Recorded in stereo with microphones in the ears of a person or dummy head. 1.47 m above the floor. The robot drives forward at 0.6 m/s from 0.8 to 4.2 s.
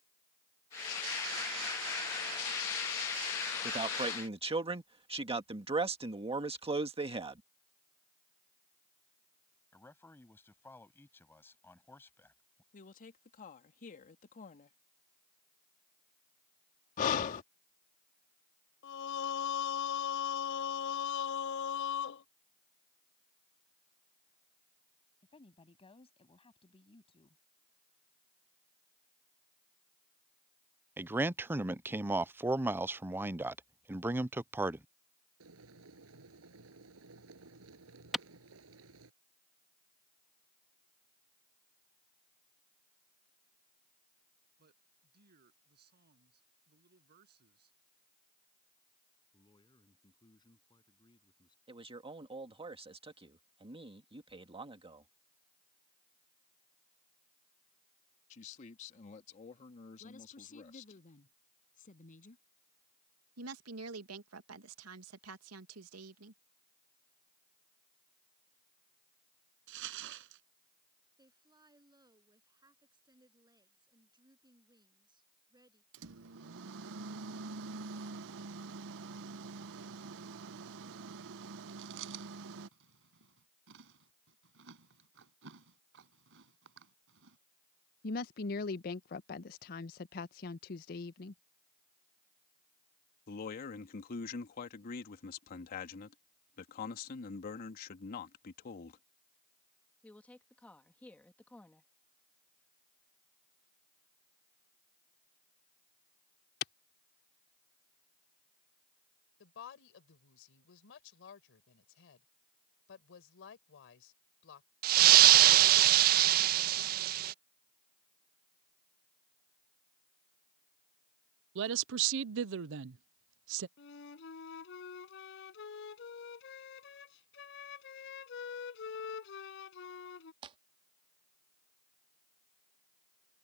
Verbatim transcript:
Without frightening the children, she got them dressed in the warmest clothes they had. A referee was to follow each of us on horseback. We will take the car here at the corner. If anybody goes, it will have to be you two. A grand tournament came off four miles from Wyandotte, and Brigham took part in. But, dear, the songs, the little verses. The lawyer, in conclusion, quite agreed with Miss It was your own old horse as took you, and me you paid long ago. She sleeps and lets all her nerves Let and muscles rest. Let us proceed thither, then, said the Major. You must be nearly bankrupt by this time, said Patsy on Tuesday evening. They fly low with half-extended legs and drooping wings, ready. You must be nearly bankrupt by this time, said Patsy on Tuesday evening. The lawyer, in conclusion, quite agreed with Miss Plantagenet that Coniston and Bernard should not be told. We will take the car here at the corner. The body of the Woozy was much larger than its head, but was likewise blocked. Let us proceed thither, then, said...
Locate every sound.
3.6 s a man speaking: 30° right (ahead or behind); by 7.4 s 25° right (ahead or behind)
9.7 s a man speaking: 10° left (ahead or behind)
12.7 s a woman speaking: 40° left (ahead or behind)
17.0 s breathing: 45° left (ahead or behind)
18.8 s singing: 65° left (ahead or behind)
25.2 s a woman speaking: 25° left (ahead or behind)
31.0 s a man speaking: 15° right (ahead or behind)
35.4 s boiling: 85° right
38.1 s a clap: centre (ahead or behind)
44.6 s a man speaking: 50° right (ahead or behind)
49.3 s a man speaking: 20° left (ahead or behind)
51.7 s a man speaking: 25° right (ahead or behind)
58.3 s a man speaking: 40° left (ahead or behind)
60.0 s a woman speaking: 40° left (ahead or behind)
63.4 s a woman speaking: 80° right
69.7 s crumpling: 70° right (ahead or behind)
71.2 s a woman speaking: 20° right (ahead or behind)
75.9 s a microwave: 65° right (ahead or behind)
81.7 s chewing: 70° right (ahead or behind)
88.0 s a woman speaking: 55° left (ahead or behind)
93.3 s a man speaking: 45° left (ahead or behind)
100.0 s a woman speaking: 5° left (ahead or behind)
106.6 s a clap: 60° left (ahead or behind)
109.4 s a woman speaking: 70° left (ahead or behind)
114.8 s a splash: 55° right (ahead or behind)
121.5 s a woman speaking: 75° right (ahead or behind)
123.8 s a flute: 65° left (ahead or behind)
130.4 s tearing paper: 30° right (ahead or behind)